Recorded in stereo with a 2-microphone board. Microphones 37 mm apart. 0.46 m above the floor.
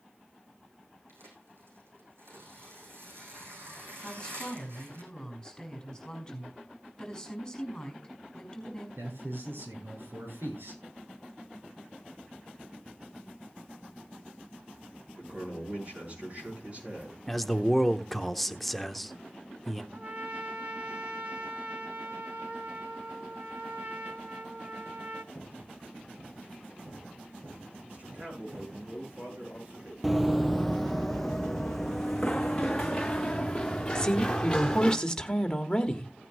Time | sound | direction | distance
1.1 | tearing paper | 75° right (ahead or behind) | 4.5 m
4.0 | a woman speaking | 15° left (ahead or behind) | 5 m
9.0 | a man speaking | 75° right (ahead or behind) | 7 m
15.2 | a man speaking | 40° right (ahead or behind) | 7.5 m
17.3 | a man speaking | centre (ahead or behind) | 0.8 m
19.9 | a trumpet | 40° right (ahead or behind) | 1.1 m
25.3 | a rattle | 45° right (ahead or behind) | 7 m
27.9 | a man speaking | 45° right (ahead or behind) | 8.5 m
30.0 | running footsteps | 5° right (ahead or behind) | 0.5 m
34.0 | a woman speaking | 20° left (ahead or behind) | 1.5 m